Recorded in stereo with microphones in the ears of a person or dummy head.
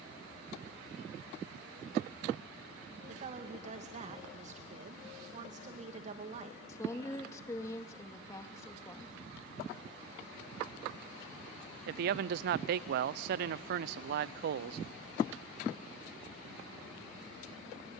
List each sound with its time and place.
3.1 s a woman speaking: 40° right (ahead or behind), 2 m
6.7 s a woman speaking: 20° left (ahead or behind), 2 m
11.9 s a man speaking: 55° right (ahead or behind), 0.7 m